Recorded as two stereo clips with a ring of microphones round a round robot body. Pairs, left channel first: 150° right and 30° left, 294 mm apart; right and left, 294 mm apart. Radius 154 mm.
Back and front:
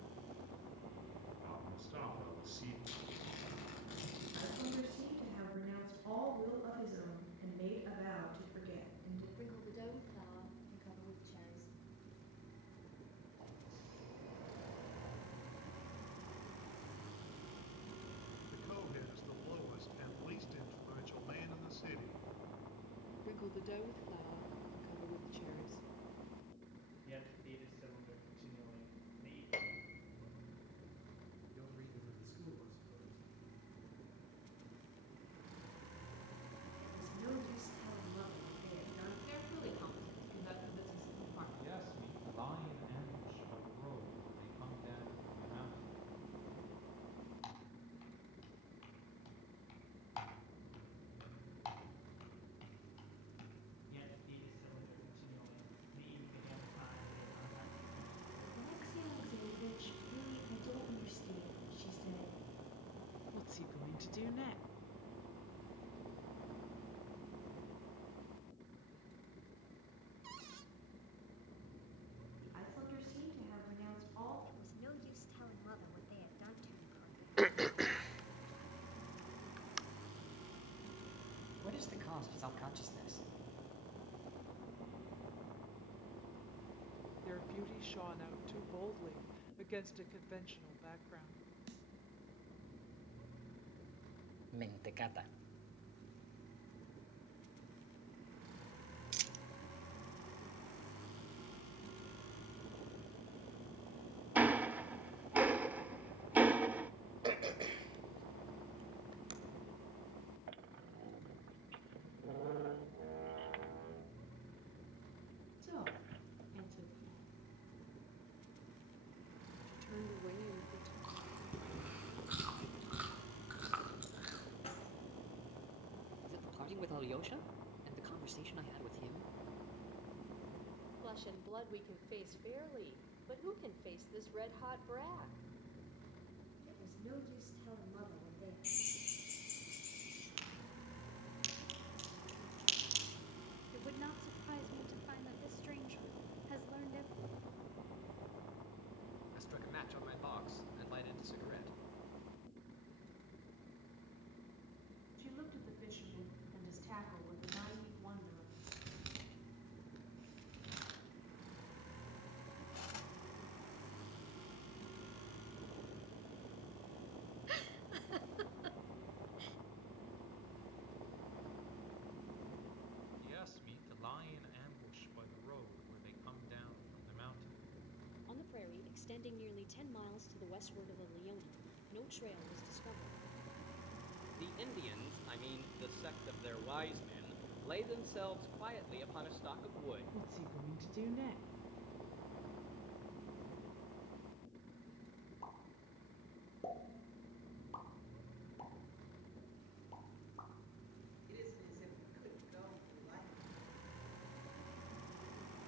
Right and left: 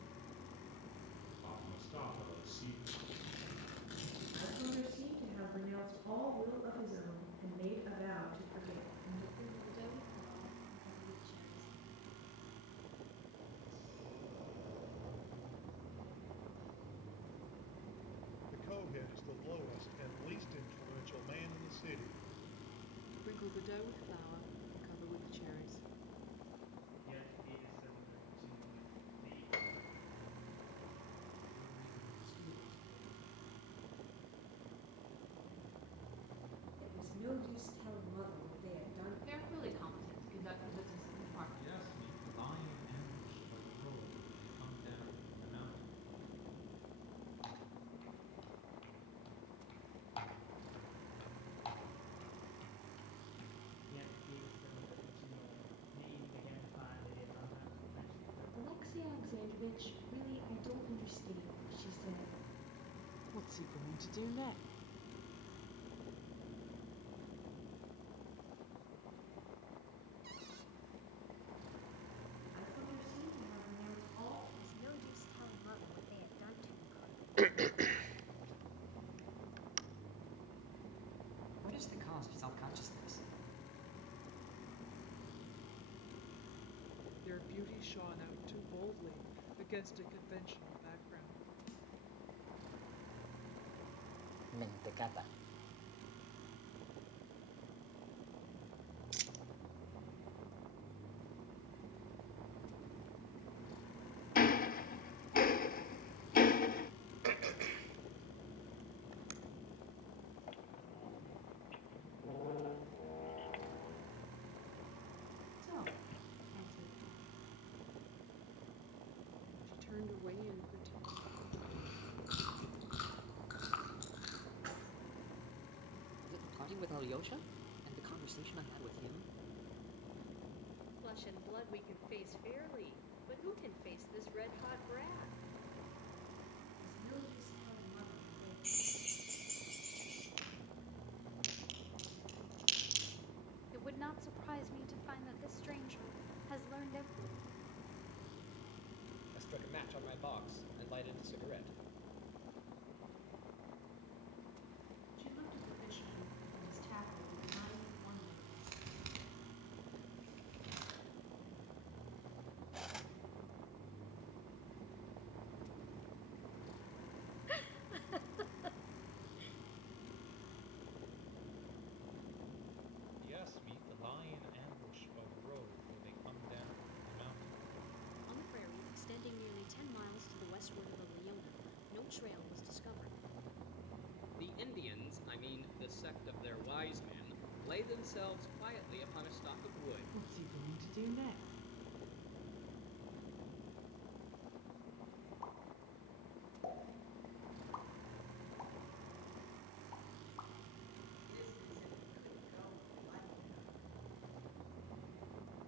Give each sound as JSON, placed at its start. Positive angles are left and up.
{"t": 1.4, "sound": "a man speaking", "azimuth_deg": -20, "distance_m": 6.5}
{"t": 2.8, "sound": "tearing paper", "azimuth_deg": -130, "distance_m": 5.0}
{"t": 4.2, "sound": "a woman speaking", "azimuth_deg": 45, "distance_m": 7.5}
{"t": 9.4, "sound": "a woman speaking", "azimuth_deg": 130, "distance_m": 8.0}
{"t": 13.4, "sound": "a sliding door", "azimuth_deg": 25, "distance_m": 5.0}
{"t": 18.5, "sound": "a man speaking", "azimuth_deg": -150, "distance_m": 2.0}
{"t": 23.2, "sound": "a woman speaking", "azimuth_deg": -100, "distance_m": 1.0}
{"t": 27.1, "sound": "a man speaking", "azimuth_deg": -55, "distance_m": 6.0}
{"t": 29.5, "sound": "a piano", "azimuth_deg": -100, "distance_m": 1.6}
{"t": 31.5, "sound": "a man speaking", "azimuth_deg": -50, "distance_m": 6.0}
{"t": 36.8, "sound": "a woman speaking", "azimuth_deg": 20, "distance_m": 8.0}
{"t": 39.2, "sound": "a woman speaking", "azimuth_deg": 175, "distance_m": 5.5}
{"t": 41.5, "sound": "a man speaking", "azimuth_deg": -50, "distance_m": 3.5}
{"t": 47.4, "sound": "typing on a keyboard", "azimuth_deg": -160, "distance_m": 4.0}
{"t": 53.9, "sound": "a man speaking", "azimuth_deg": -165, "distance_m": 3.5}
{"t": 58.5, "sound": "a woman speaking", "azimuth_deg": 165, "distance_m": 7.0}
{"t": 63.3, "sound": "a woman speaking", "azimuth_deg": -160, "distance_m": 1.1}
{"t": 70.2, "sound": "a cupboard door", "azimuth_deg": 35, "distance_m": 1.2}
{"t": 72.4, "sound": "a woman speaking", "azimuth_deg": 45, "distance_m": 5.5}
{"t": 74.5, "sound": "a woman speaking", "azimuth_deg": -120, "distance_m": 1.8}
{"t": 77.4, "sound": "throat clearing", "azimuth_deg": 120, "distance_m": 0.5}
{"t": 81.6, "sound": "a man speaking", "azimuth_deg": 115, "distance_m": 3.5}
{"t": 87.2, "sound": "a woman speaking", "azimuth_deg": -65, "distance_m": 0.9}
{"t": 91.7, "sound": "a snare drum", "azimuth_deg": -25, "distance_m": 0.8}
{"t": 94.5, "sound": "a man speaking", "azimuth_deg": 25, "distance_m": 0.8}
{"t": 99.1, "sound": "a dropped coin", "azimuth_deg": 40, "distance_m": 0.5}
{"t": 104.3, "sound": "ticking", "azimuth_deg": -50, "distance_m": 0.6}
{"t": 107.2, "sound": "throat clearing", "azimuth_deg": 100, "distance_m": 1.7}
{"t": 110.5, "sound": "a squeak", "azimuth_deg": -25, "distance_m": 0.5}
{"t": 115.6, "sound": "a woman speaking", "azimuth_deg": 90, "distance_m": 5.0}
{"t": 119.7, "sound": "a woman speaking", "azimuth_deg": 65, "distance_m": 1.2}
{"t": 121.0, "sound": "chewing", "azimuth_deg": -55, "distance_m": 4.0}
{"t": 124.6, "sound": "keys jangling", "azimuth_deg": 140, "distance_m": 3.5}
{"t": 126.3, "sound": "a man speaking", "azimuth_deg": 50, "distance_m": 1.0}
{"t": 131.0, "sound": "a woman speaking", "azimuth_deg": -40, "distance_m": 1.5}
{"t": 136.7, "sound": "a woman speaking", "azimuth_deg": 105, "distance_m": 7.5}
{"t": 138.6, "sound": "a drill", "azimuth_deg": 180, "distance_m": 6.0}
{"t": 140.4, "sound": "a crack", "azimuth_deg": 75, "distance_m": 5.0}
{"t": 143.7, "sound": "a woman speaking", "azimuth_deg": 5, "distance_m": 1.5}
{"t": 147.2, "sound": "tapping", "azimuth_deg": 70, "distance_m": 1.6}
{"t": 149.3, "sound": "a man speaking", "azimuth_deg": -150, "distance_m": 1.9}
{"t": 155.2, "sound": "a woman speaking", "azimuth_deg": -50, "distance_m": 4.5}
{"t": 157.4, "sound": "a man speaking", "azimuth_deg": 80, "distance_m": 4.5}
{"t": 162.7, "sound": "cutlery clinking", "azimuth_deg": 180, "distance_m": 1.6}
{"t": 167.5, "sound": "a giggle", "azimuth_deg": -5, "distance_m": 0.9}
{"t": 173.2, "sound": "a man speaking", "azimuth_deg": 30, "distance_m": 1.8}
{"t": 178.3, "sound": "a woman speaking", "azimuth_deg": -95, "distance_m": 1.0}
{"t": 184.4, "sound": "a man speaking", "azimuth_deg": -55, "distance_m": 1.2}
{"t": 190.1, "sound": "a woman speaking", "azimuth_deg": 70, "distance_m": 1.1}
{"t": 195.4, "sound": "a pop", "azimuth_deg": -80, "distance_m": 2.5}
{"t": 201.3, "sound": "a woman speaking", "azimuth_deg": 80, "distance_m": 9.0}